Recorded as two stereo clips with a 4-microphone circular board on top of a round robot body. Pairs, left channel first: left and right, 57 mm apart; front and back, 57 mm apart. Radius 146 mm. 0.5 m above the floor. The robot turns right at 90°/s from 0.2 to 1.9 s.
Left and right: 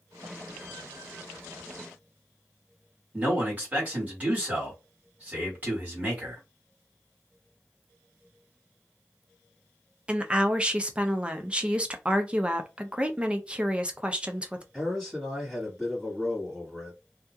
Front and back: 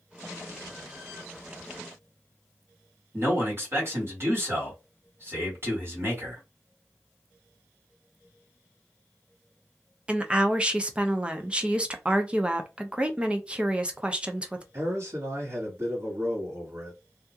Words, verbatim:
No one expects him to do so, save to his maker. In the hours she spent alone, she used to argue out a great many curious questions with... Harris and I had a bit of a row over it.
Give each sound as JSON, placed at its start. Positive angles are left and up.
{"t": 3.1, "sound": "a man speaking", "azimuth_deg": -145, "distance_m": 1.9}
{"t": 10.1, "sound": "a woman speaking", "azimuth_deg": -135, "distance_m": 0.7}
{"t": 14.7, "sound": "a man speaking", "azimuth_deg": -175, "distance_m": 1.8}